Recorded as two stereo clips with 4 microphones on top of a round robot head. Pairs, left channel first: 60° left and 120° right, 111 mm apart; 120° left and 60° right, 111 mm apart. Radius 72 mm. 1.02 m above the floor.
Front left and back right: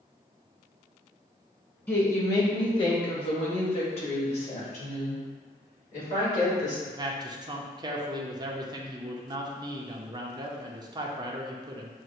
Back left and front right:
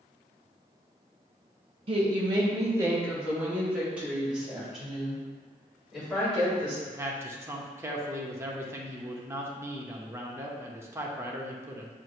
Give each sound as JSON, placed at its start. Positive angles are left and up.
{"t": 1.9, "sound": "a woman speaking", "azimuth_deg": -15, "distance_m": 1.1}
{"t": 6.9, "sound": "a man speaking", "azimuth_deg": -110, "distance_m": 0.7}